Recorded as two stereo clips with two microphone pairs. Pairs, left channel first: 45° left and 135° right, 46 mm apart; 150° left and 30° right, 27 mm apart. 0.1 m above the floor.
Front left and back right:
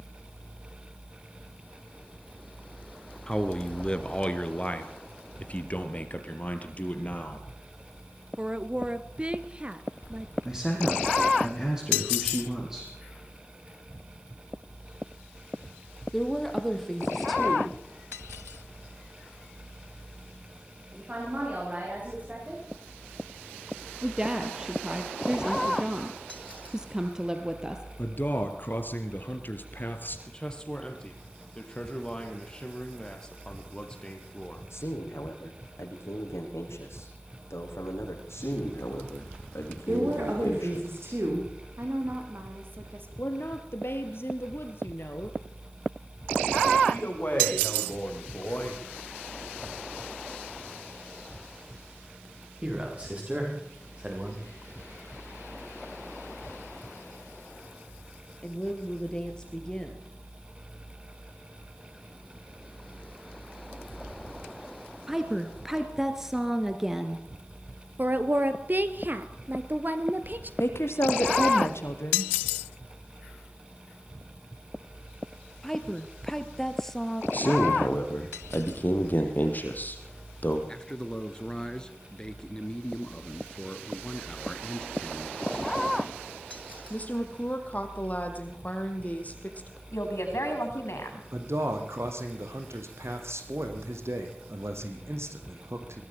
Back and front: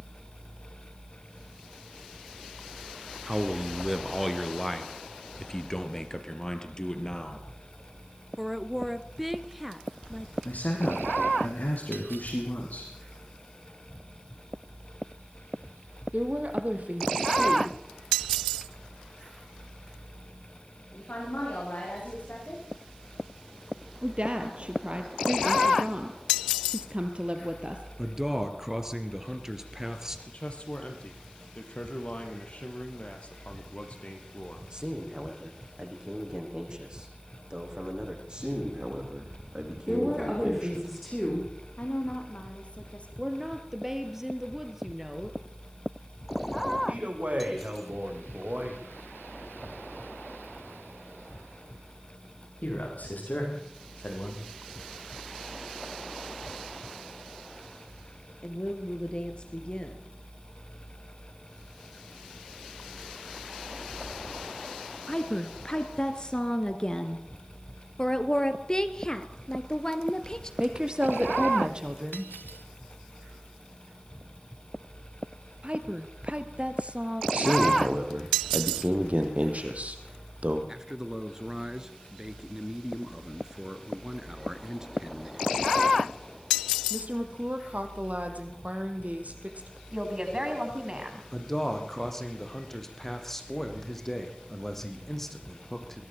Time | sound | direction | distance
3.3 | a man speaking | 5° left | 1.5 m
8.4 | a woman speaking | 110° right | 1.2 m
10.4 | a man speaking | 145° left | 5 m
16.1 | a woman speaking | 45° right | 3 m
20.9 | a woman speaking | 165° left | 9 m
24.0 | a woman speaking | 65° right | 2 m
28.0 | a man speaking | 35° left | 2 m
30.3 | a man speaking | 115° left | 3 m
34.7 | a man speaking | 30° left | 5.5 m
38.3 | a man speaking | 20° left | 7.5 m
39.9 | a woman speaking | 115° right | 7 m
41.8 | a woman speaking | 170° right | 4.5 m
43.2 | a woman speaking | 45° left | 2.5 m
46.9 | a man speaking | 10° right | 6 m
52.6 | a man speaking | 160° left | 9.5 m
58.4 | a woman speaking | 110° left | 2.5 m
65.1 | a woman speaking | 150° left | 1.8 m
68.0 | a woman speaking | 155° right | 1.8 m
70.6 | a woman speaking | 25° left | 3.5 m
75.6 | a woman speaking | 35° right | 1.9 m
77.3 | a man speaking | 5° right | 4 m
80.7 | a man speaking | 5° right | 1.5 m
86.9 | a woman speaking | 10° right | 3.5 m
89.9 | a woman speaking | 25° left | 8 m
91.3 | a man speaking | 130° right | 4 m